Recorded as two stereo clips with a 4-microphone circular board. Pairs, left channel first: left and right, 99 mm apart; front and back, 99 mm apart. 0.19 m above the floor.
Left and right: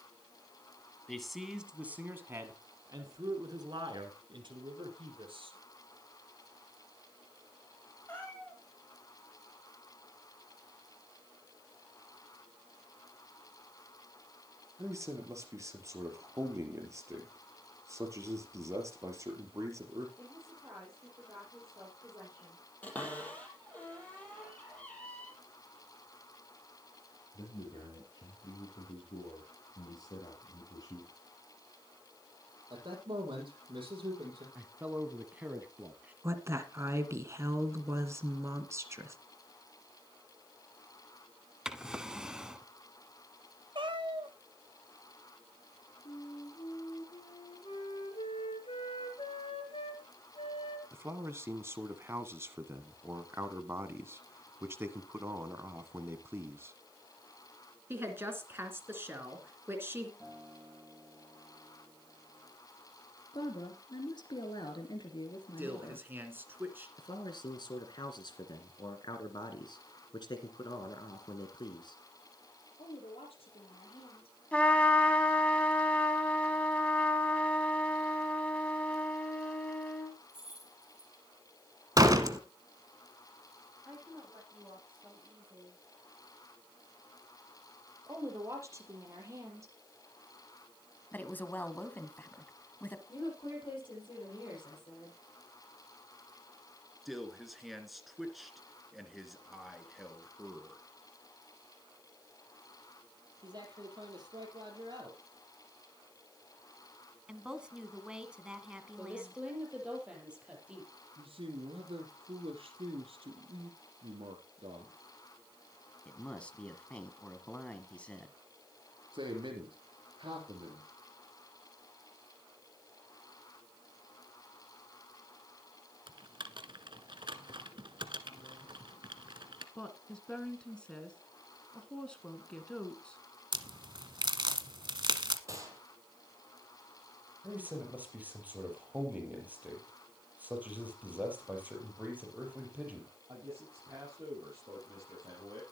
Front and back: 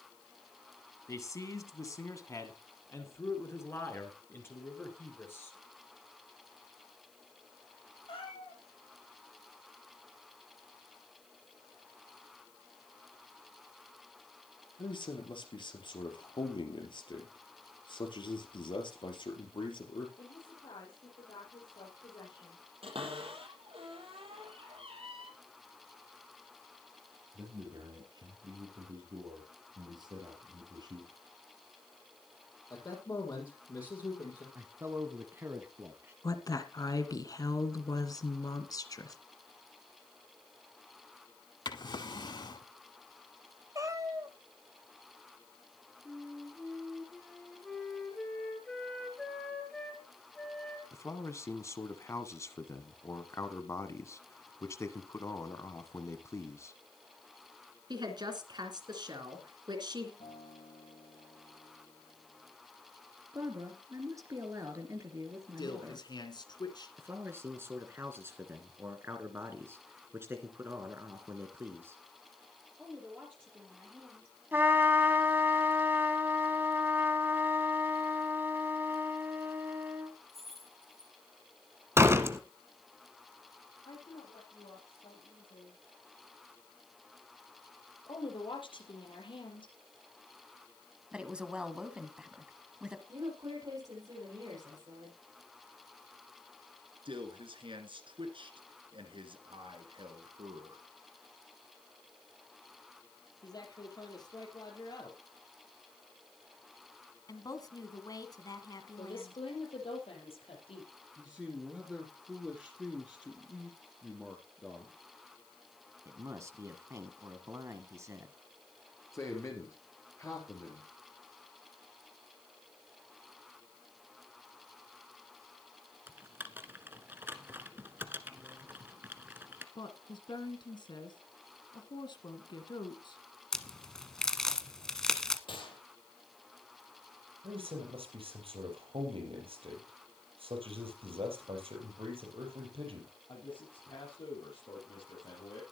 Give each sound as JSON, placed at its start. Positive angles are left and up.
{"t": 1.1, "sound": "a man speaking", "azimuth_deg": 10, "distance_m": 1.8}
{"t": 8.1, "sound": "a cat meowing", "azimuth_deg": 20, "distance_m": 4.0}
{"t": 14.8, "sound": "a man speaking", "azimuth_deg": -35, "distance_m": 4.0}
{"t": 20.2, "sound": "a woman speaking", "azimuth_deg": -20, "distance_m": 6.0}
{"t": 22.8, "sound": "a cupboard door", "azimuth_deg": 165, "distance_m": 5.5}
{"t": 27.3, "sound": "a man speaking", "azimuth_deg": 140, "distance_m": 5.0}
{"t": 32.7, "sound": "a man speaking", "azimuth_deg": -50, "distance_m": 6.0}
{"t": 34.5, "sound": "a man speaking", "azimuth_deg": -145, "distance_m": 1.1}
{"t": 36.2, "sound": "a woman speaking", "azimuth_deg": -35, "distance_m": 1.9}
{"t": 41.6, "sound": "a drawer", "azimuth_deg": -10, "distance_m": 0.7}
{"t": 43.8, "sound": "a cat meowing", "azimuth_deg": -125, "distance_m": 1.0}
{"t": 46.0, "sound": "a flute", "azimuth_deg": 80, "distance_m": 3.0}
{"t": 50.9, "sound": "a man speaking", "azimuth_deg": -40, "distance_m": 1.3}
{"t": 57.9, "sound": "a woman speaking", "azimuth_deg": -150, "distance_m": 3.0}
{"t": 60.2, "sound": "a guitar", "azimuth_deg": 0, "distance_m": 8.5}
{"t": 63.3, "sound": "a woman speaking", "azimuth_deg": 125, "distance_m": 3.0}
{"t": 65.6, "sound": "a man speaking", "azimuth_deg": -25, "distance_m": 2.5}
{"t": 67.0, "sound": "a man speaking", "azimuth_deg": 120, "distance_m": 1.9}
{"t": 72.8, "sound": "a woman speaking", "azimuth_deg": 100, "distance_m": 3.5}
{"t": 74.5, "sound": "a trumpet", "azimuth_deg": 145, "distance_m": 1.4}
{"t": 80.3, "sound": "keys jangling", "azimuth_deg": -10, "distance_m": 9.5}
{"t": 82.0, "sound": "a door slam", "azimuth_deg": -125, "distance_m": 1.3}
{"t": 83.8, "sound": "a woman speaking", "azimuth_deg": -15, "distance_m": 9.5}
{"t": 88.1, "sound": "a woman speaking", "azimuth_deg": -30, "distance_m": 5.0}
{"t": 91.1, "sound": "a woman speaking", "azimuth_deg": 115, "distance_m": 1.3}
{"t": 93.1, "sound": "a woman speaking", "azimuth_deg": 130, "distance_m": 8.5}
{"t": 97.0, "sound": "a man speaking", "azimuth_deg": 180, "distance_m": 2.5}
{"t": 103.4, "sound": "a man speaking", "azimuth_deg": -45, "distance_m": 4.5}
{"t": 107.3, "sound": "a woman speaking", "azimuth_deg": -15, "distance_m": 1.4}
{"t": 109.0, "sound": "a woman speaking", "azimuth_deg": -10, "distance_m": 5.5}
{"t": 111.2, "sound": "a man speaking", "azimuth_deg": -90, "distance_m": 2.5}
{"t": 116.0, "sound": "a man speaking", "azimuth_deg": 155, "distance_m": 1.3}
{"t": 119.1, "sound": "a man speaking", "azimuth_deg": -55, "distance_m": 3.5}
{"t": 126.1, "sound": "typing on a keyboard", "azimuth_deg": -115, "distance_m": 1.2}
{"t": 129.8, "sound": "a woman speaking", "azimuth_deg": 15, "distance_m": 2.0}
{"t": 133.5, "sound": "a crack", "azimuth_deg": -80, "distance_m": 1.1}
{"t": 135.5, "sound": "a gunshot", "azimuth_deg": -35, "distance_m": 2.0}
{"t": 137.4, "sound": "a man speaking", "azimuth_deg": -165, "distance_m": 5.0}
{"t": 143.3, "sound": "a man speaking", "azimuth_deg": -35, "distance_m": 7.0}